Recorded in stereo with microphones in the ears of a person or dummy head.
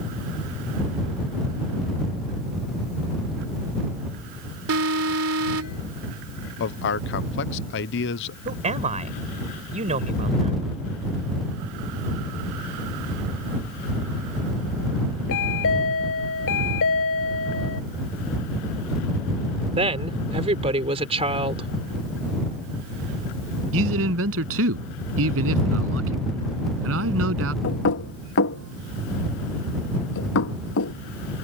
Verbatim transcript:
Of our complex ideas. Who am I? You know me well enough. Then, everybody was a child. He's an inventor too, even if not lucky. And I have no doubt...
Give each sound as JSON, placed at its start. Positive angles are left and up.
{"t": 4.7, "sound": "an alarm", "side_deg": -75}
{"t": 6.6, "sound": "a man speaking", "side_deg": 60}
{"t": 8.4, "sound": "a man speaking", "side_deg": -35}
{"t": 15.3, "sound": "a chime", "side_deg": 65}
{"t": 19.8, "sound": "a woman speaking", "side_deg": -35}
{"t": 23.7, "sound": "a man speaking", "side_deg": -80}
{"t": 27.6, "sound": "knocking", "side_deg": 55}